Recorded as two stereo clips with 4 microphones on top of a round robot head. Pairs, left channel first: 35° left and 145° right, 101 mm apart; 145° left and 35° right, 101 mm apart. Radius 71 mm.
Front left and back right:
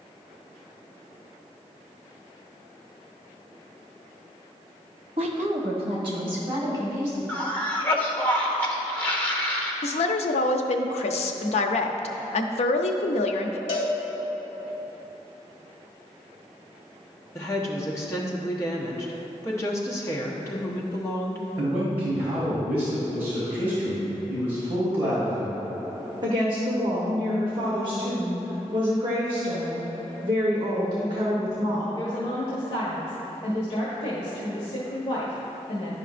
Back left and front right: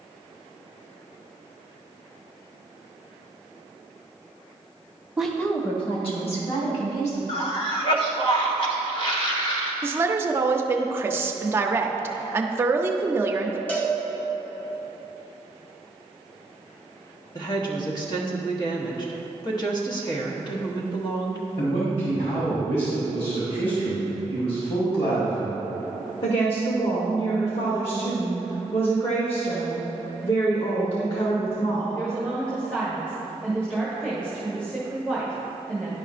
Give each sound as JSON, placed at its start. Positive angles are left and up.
{"t": 5.2, "sound": "a woman speaking", "azimuth_deg": -115, "distance_m": 0.7}
{"t": 7.3, "sound": "a cough", "azimuth_deg": 110, "distance_m": 1.2}
{"t": 9.8, "sound": "a woman speaking", "azimuth_deg": 30, "distance_m": 0.6}
{"t": 13.7, "sound": "a cowbell", "azimuth_deg": 75, "distance_m": 2.5}
{"t": 17.4, "sound": "a woman speaking", "azimuth_deg": 100, "distance_m": 1.0}
{"t": 21.6, "sound": "a man speaking", "azimuth_deg": 145, "distance_m": 1.9}
{"t": 26.2, "sound": "a woman speaking", "azimuth_deg": 175, "distance_m": 1.0}
{"t": 31.9, "sound": "a woman speaking", "azimuth_deg": 65, "distance_m": 1.5}